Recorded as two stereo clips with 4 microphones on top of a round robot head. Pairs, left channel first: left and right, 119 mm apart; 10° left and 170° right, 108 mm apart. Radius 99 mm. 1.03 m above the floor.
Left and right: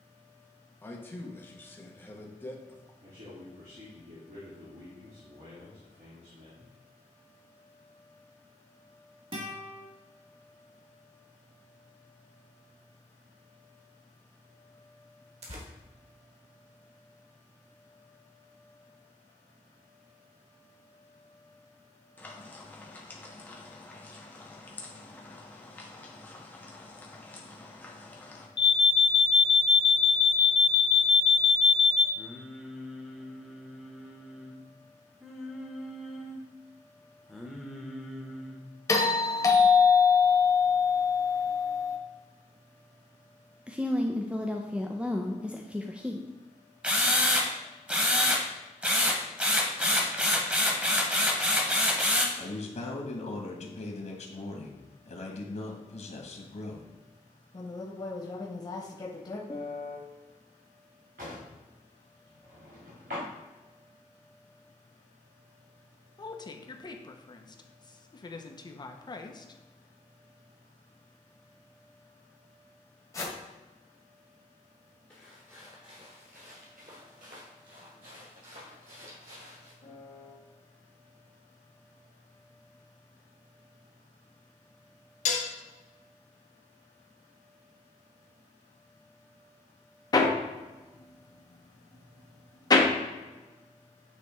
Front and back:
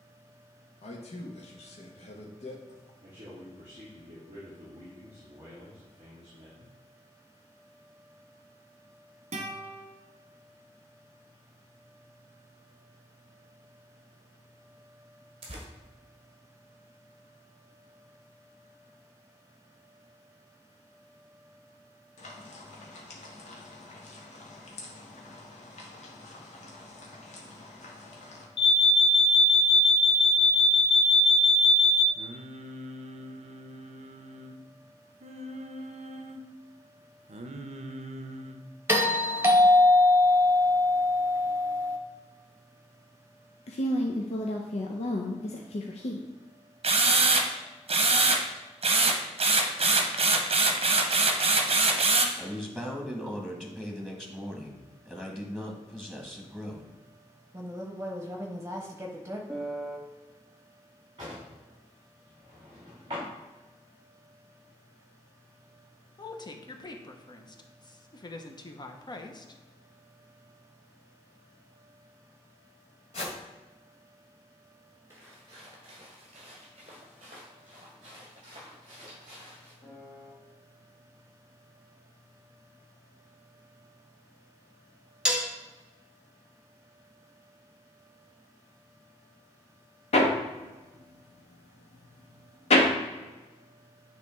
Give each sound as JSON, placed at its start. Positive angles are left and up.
{"t": 0.8, "sound": "a man speaking", "azimuth_deg": 20, "distance_m": 1.4}
{"t": 3.0, "sound": "a man speaking", "azimuth_deg": -120, "distance_m": 3.0}
{"t": 9.3, "sound": "a guitar", "azimuth_deg": -140, "distance_m": 1.2}
{"t": 15.4, "sound": "tearing paper", "azimuth_deg": -125, "distance_m": 1.2}
{"t": 22.2, "sound": "frying", "azimuth_deg": 15, "distance_m": 1.2}
{"t": 28.6, "sound": "an alarm", "azimuth_deg": 45, "distance_m": 0.6}
{"t": 32.1, "sound": "singing", "azimuth_deg": 180, "distance_m": 0.6}
{"t": 38.9, "sound": "a doorbell", "azimuth_deg": 135, "distance_m": 1.0}
{"t": 43.7, "sound": "a woman speaking", "azimuth_deg": -10, "distance_m": 0.6}
{"t": 46.8, "sound": "a drill", "azimuth_deg": -170, "distance_m": 0.9}
{"t": 52.4, "sound": "a man speaking", "azimuth_deg": 100, "distance_m": 1.5}
{"t": 57.5, "sound": "a woman speaking", "azimuth_deg": 135, "distance_m": 1.0}
{"t": 59.5, "sound": "a piano", "azimuth_deg": 100, "distance_m": 0.5}
{"t": 61.2, "sound": "a drawer", "azimuth_deg": -105, "distance_m": 1.4}
{"t": 66.2, "sound": "a woman speaking", "azimuth_deg": 45, "distance_m": 1.0}
{"t": 73.1, "sound": "a whoosh", "azimuth_deg": 30, "distance_m": 1.5}
{"t": 75.1, "sound": "footsteps", "azimuth_deg": 165, "distance_m": 1.0}
{"t": 79.8, "sound": "a piano", "azimuth_deg": 60, "distance_m": 2.5}
{"t": 85.2, "sound": "dishes clattering", "azimuth_deg": 110, "distance_m": 1.0}
{"t": 90.1, "sound": "hammering", "azimuth_deg": 30, "distance_m": 1.0}